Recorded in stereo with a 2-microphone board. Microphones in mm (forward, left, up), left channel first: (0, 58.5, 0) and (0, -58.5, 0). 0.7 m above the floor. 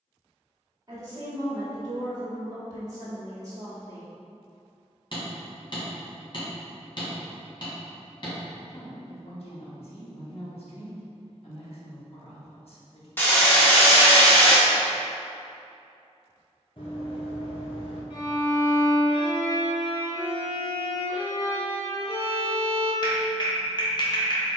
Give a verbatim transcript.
At the same moment the door of the room opened suddenly and softly. Claro, and what came out was he. Romeo was dreaming. And Maximo far off was the dream.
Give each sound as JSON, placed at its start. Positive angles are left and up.
{"t": 0.9, "sound": "a woman speaking", "side_deg": -35, "distance_m": 1.4}
{"t": 5.1, "sound": "hammering", "side_deg": 45, "distance_m": 1.6}
{"t": 8.7, "sound": "a woman speaking", "side_deg": 55, "distance_m": 1.1}
{"t": 13.2, "sound": "hammering", "side_deg": 20, "distance_m": 0.9}
{"t": 16.8, "sound": "running footsteps", "side_deg": 50, "distance_m": 1.2}
{"t": 18.1, "sound": "a violin", "side_deg": 55, "distance_m": 1.8}
{"t": 23.0, "sound": "a clap", "side_deg": 40, "distance_m": 0.7}